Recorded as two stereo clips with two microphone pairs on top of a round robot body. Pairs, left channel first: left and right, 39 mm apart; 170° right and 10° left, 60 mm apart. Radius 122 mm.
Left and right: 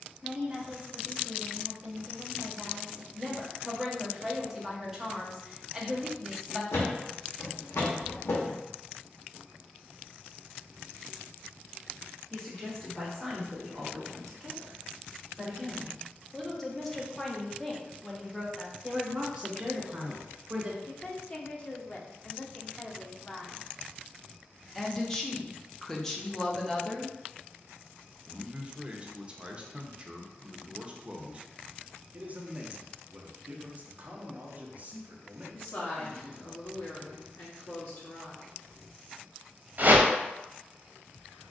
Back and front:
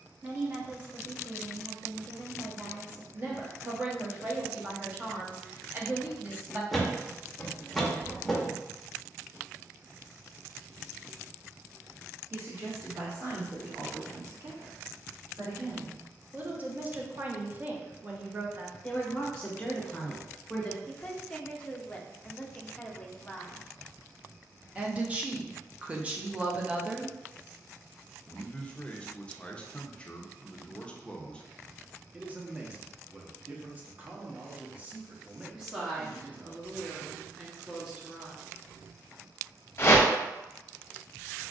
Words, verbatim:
Many methods for decoding have been given by guides never covering her frailty by her charms, and her weakness by fear. He suggested by signs that we all go down together. But again, little did Mister Quiney think when he wrote that there were marks of dirt upon it. Were the He put his finger to his lips and looked incredibly sly. And did she? Could she love another? Leave his race to its highest temperature when the doors close. It is amazing what a difference the common knowledge of the secret will make. Sighed, a little weary, and closed her eyes.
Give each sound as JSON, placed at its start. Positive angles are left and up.
{"t": 0.2, "sound": "a woman speaking", "azimuth_deg": -25, "distance_m": 1.2}
{"t": 3.1, "sound": "a woman speaking", "azimuth_deg": -15, "distance_m": 1.1}
{"t": 6.7, "sound": "a thud", "azimuth_deg": 100, "distance_m": 0.6}
{"t": 12.3, "sound": "a woman speaking", "azimuth_deg": 15, "distance_m": 1.5}
{"t": 16.3, "sound": "a woman speaking", "azimuth_deg": 20, "distance_m": 0.8}
{"t": 18.8, "sound": "a woman speaking", "azimuth_deg": -130, "distance_m": 0.9}
{"t": 20.9, "sound": "a woman speaking", "azimuth_deg": 125, "distance_m": 0.8}
{"t": 24.8, "sound": "a woman speaking", "azimuth_deg": 35, "distance_m": 0.7}
{"t": 28.3, "sound": "a man speaking", "azimuth_deg": -125, "distance_m": 0.7}
{"t": 32.1, "sound": "a man speaking", "azimuth_deg": -50, "distance_m": 0.8}
{"t": 35.5, "sound": "a woman speaking", "azimuth_deg": 80, "distance_m": 0.9}
{"t": 39.8, "sound": "a whoosh", "azimuth_deg": -130, "distance_m": 0.7}